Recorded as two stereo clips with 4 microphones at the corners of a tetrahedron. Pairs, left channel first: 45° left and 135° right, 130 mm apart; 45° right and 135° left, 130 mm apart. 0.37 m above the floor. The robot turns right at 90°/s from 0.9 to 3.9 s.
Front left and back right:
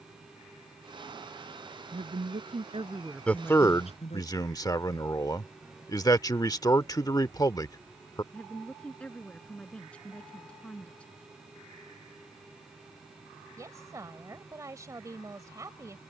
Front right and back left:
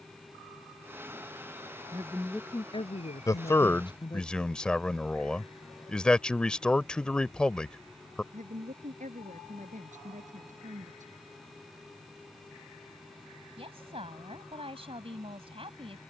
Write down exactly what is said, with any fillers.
The third, resumed Savonarola, is that you restore to the Republic her... I have been looking everywhere for my bench, and I can't find it. Yes, sire, but I shall be most happy if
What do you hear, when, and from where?
1.9 s a woman speaking: 170° right; by 4.3 s 10° left
3.3 s a man speaking: 30° right; by 8.2 s 30° left
8.3 s a woman speaking: 125° left
13.6 s a woman speaking: 165° left